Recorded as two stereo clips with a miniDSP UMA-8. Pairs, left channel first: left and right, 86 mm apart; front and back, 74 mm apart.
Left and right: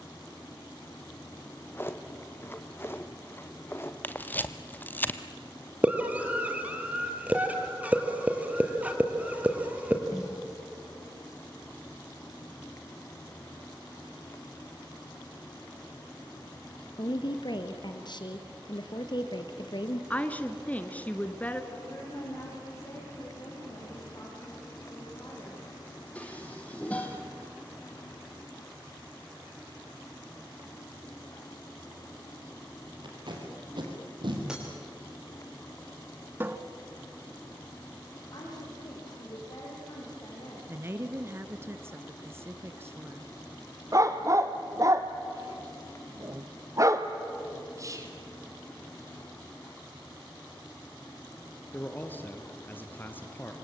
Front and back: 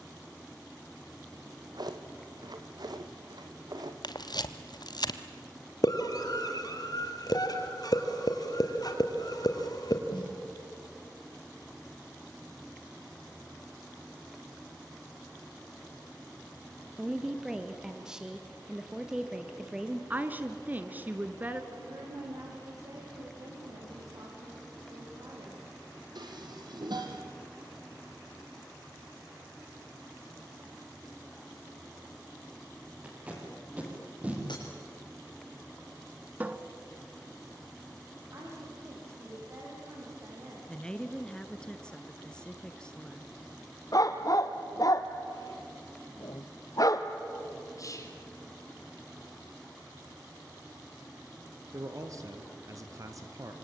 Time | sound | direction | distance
1.3 | a drawer | 155° left | 1.6 m
4.0 | a camera shutter | 20° left | 1.1 m
5.8 | a scream | 20° right | 3 m
10.1 | a snare drum | straight ahead | 5.5 m
17.0 | a woman speaking | 100° left | 2 m
20.1 | a woman speaking | 140° left | 1.4 m
21.7 | a woman speaking | 145° left | 8.5 m
26.1 | dishes clattering | 165° left | 3 m
33.0 | tape being pulled | 110° right | 4.5 m
34.5 | breaking glass | 10° right | 5 m
36.4 | a cupboard door | 130° right | 1.0 m
38.3 | a woman speaking | 125° left | 6.5 m
40.7 | a woman speaking | 65° right | 1.2 m
43.9 | a dog barking | 40° right | 1.4 m
47.8 | whispering | 40° right | 3.5 m
51.7 | a man speaking | 150° left | 2 m